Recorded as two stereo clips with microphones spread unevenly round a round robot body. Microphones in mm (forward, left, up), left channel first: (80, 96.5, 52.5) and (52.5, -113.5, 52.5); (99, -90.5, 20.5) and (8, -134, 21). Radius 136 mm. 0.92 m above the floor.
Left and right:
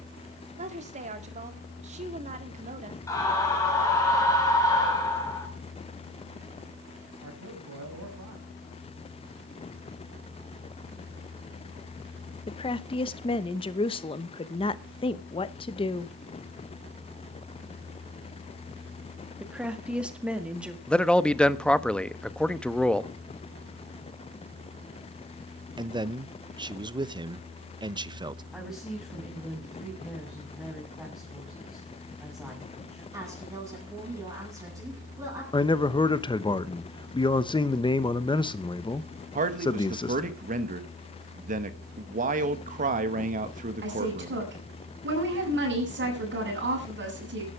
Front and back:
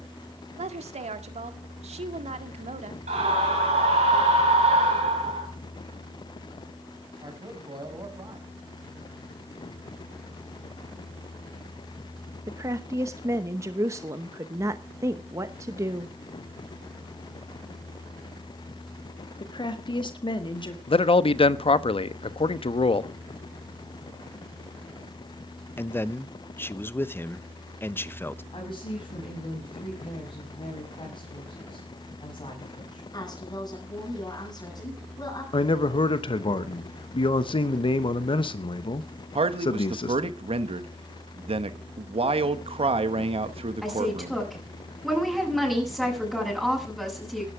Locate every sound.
0.6 s a woman speaking: 160° right, 1.8 m
3.1 s a scream: 160° left, 5.5 m
7.2 s a man speaking: 110° right, 6 m
12.5 s a woman speaking: 145° left, 0.8 m
19.4 s a woman speaking: 10° right, 1.8 m
20.9 s a man speaking: 5° right, 1.1 m
25.8 s a man speaking: 35° right, 1.0 m
28.5 s a woman speaking: 10° right, 7 m
33.1 s a woman speaking: 25° right, 9 m
35.5 s a man speaking: 20° left, 1.0 m
39.4 s a man speaking: 150° right, 1.2 m
43.8 s a woman speaking: 60° right, 8 m